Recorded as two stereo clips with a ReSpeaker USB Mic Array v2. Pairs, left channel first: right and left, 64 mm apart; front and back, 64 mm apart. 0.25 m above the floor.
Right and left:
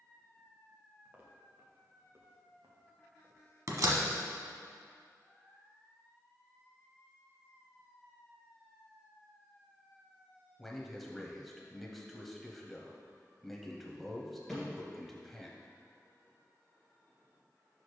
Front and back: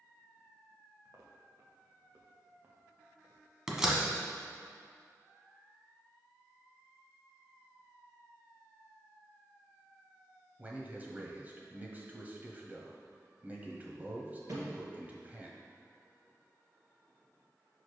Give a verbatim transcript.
When it has raised, mix to a stiff dough. Make into loaves and put into pan.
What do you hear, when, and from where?
1.1 s footsteps: 150° left, 2 m; by 3.4 s 110° left, 2 m
3.7 s a door slam: 100° left, 1.1 m
10.6 s a man speaking: 175° right, 1.0 m
14.5 s a thud: straight behind, 1.8 m